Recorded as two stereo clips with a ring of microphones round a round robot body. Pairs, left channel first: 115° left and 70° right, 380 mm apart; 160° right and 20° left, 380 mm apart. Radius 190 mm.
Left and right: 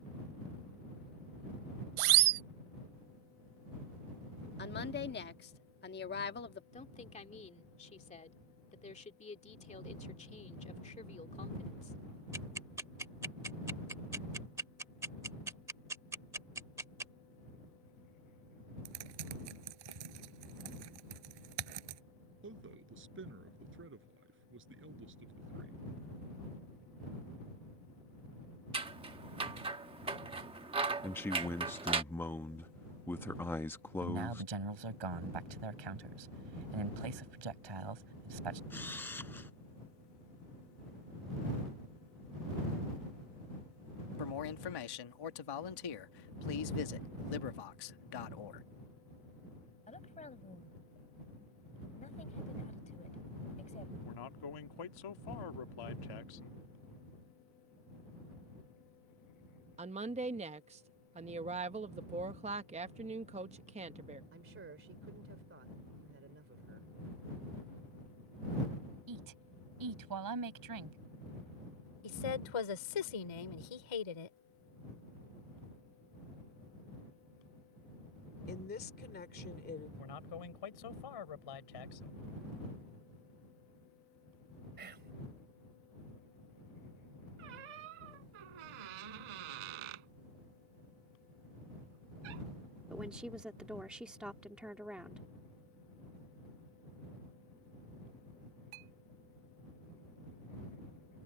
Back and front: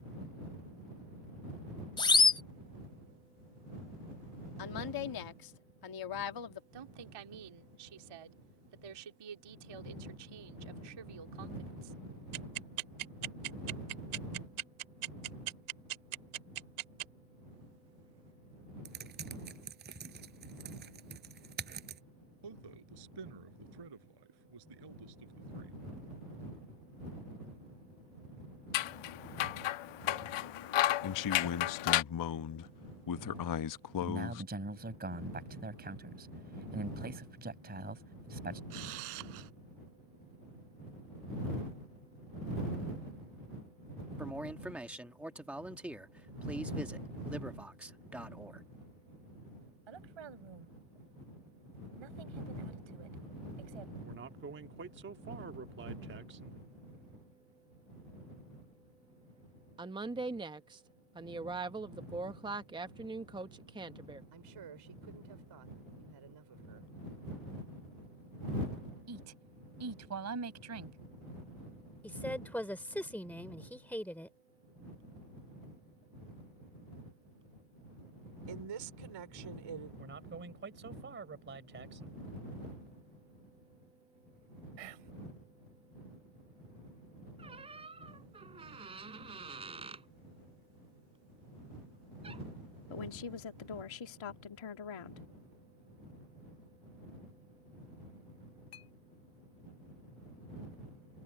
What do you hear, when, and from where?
2.0 s a siren: 80° right
4.6 s a woman speaking: 175° left
6.7 s a woman speaking: 40° left
12.3 s ticking: 15° left
18.9 s typing on a keyboard: 45° right
22.4 s a man speaking: 5° right
28.7 s scissors: 145° right
31.0 s a man speaking: 165° right
34.0 s a man speaking: 45° right
38.7 s a camera shutter: 30° left
44.2 s a man speaking: 110° left
49.9 s a woman speaking: 40° left
54.0 s a man speaking: 85° left
59.8 s a woman speaking: 35° right
64.3 s a man speaking: 10° right
69.1 s a woman speaking: 30° right
72.0 s a woman speaking: 115° left
78.5 s a woman speaking: 45° left
80.0 s a man speaking: 85° left
84.8 s whispering: 5° right
87.4 s a squeak: 55° right
92.9 s a woman speaking: 155° right
98.7 s a clink: 100° right